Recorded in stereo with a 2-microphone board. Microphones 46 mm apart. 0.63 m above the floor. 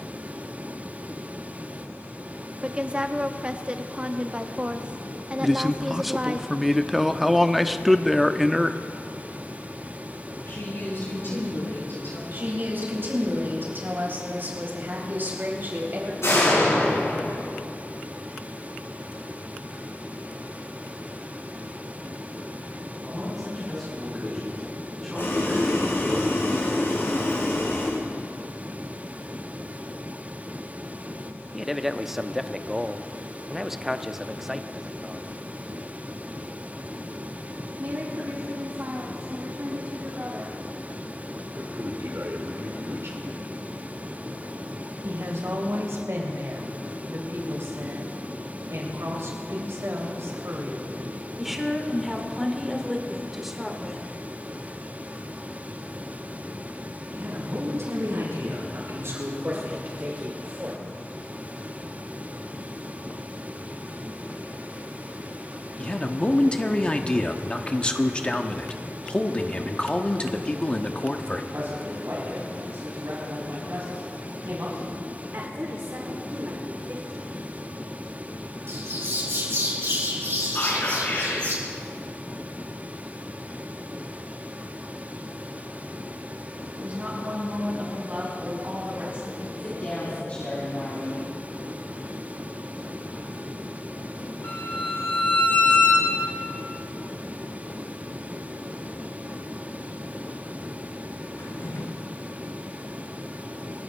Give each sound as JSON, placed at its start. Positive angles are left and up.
{"t": 2.6, "sound": "a woman speaking", "side_deg": -25, "distance_m": 0.7}
{"t": 5.4, "sound": "a man speaking", "side_deg": -5, "distance_m": 0.6}
{"t": 10.4, "sound": "a woman speaking", "side_deg": 55, "distance_m": 7.0}
{"t": 12.3, "sound": "a woman speaking", "side_deg": -50, "distance_m": 4.5}
{"t": 16.2, "sound": "a door slam", "side_deg": 85, "distance_m": 5.5}
{"t": 23.0, "sound": "a man speaking", "side_deg": 0, "distance_m": 6.5}
{"t": 25.1, "sound": "boiling", "side_deg": 60, "distance_m": 2.5}
{"t": 31.5, "sound": "a man speaking", "side_deg": -10, "distance_m": 0.6}
{"t": 37.8, "sound": "a woman speaking", "side_deg": -55, "distance_m": 1.4}
{"t": 41.5, "sound": "a man speaking", "side_deg": -70, "distance_m": 1.8}
{"t": 45.0, "sound": "a woman speaking", "side_deg": -75, "distance_m": 3.5}
{"t": 51.4, "sound": "a woman speaking", "side_deg": -5, "distance_m": 2.0}
{"t": 57.1, "sound": "a man speaking", "side_deg": -75, "distance_m": 7.0}
{"t": 59.4, "sound": "a man speaking", "side_deg": -45, "distance_m": 2.0}
{"t": 65.8, "sound": "a man speaking", "side_deg": 20, "distance_m": 1.0}
{"t": 71.5, "sound": "a man speaking", "side_deg": -65, "distance_m": 3.5}
{"t": 75.3, "sound": "a woman speaking", "side_deg": -55, "distance_m": 2.0}
{"t": 78.7, "sound": "a bird", "side_deg": -70, "distance_m": 4.5}
{"t": 80.5, "sound": "whispering", "side_deg": 50, "distance_m": 7.0}
{"t": 86.8, "sound": "a woman speaking", "side_deg": -45, "distance_m": 4.0}
{"t": 89.6, "sound": "a woman speaking", "side_deg": 35, "distance_m": 4.5}
{"t": 94.4, "sound": "a violin", "side_deg": 50, "distance_m": 3.0}
{"t": 101.4, "sound": "a drawer", "side_deg": 75, "distance_m": 2.0}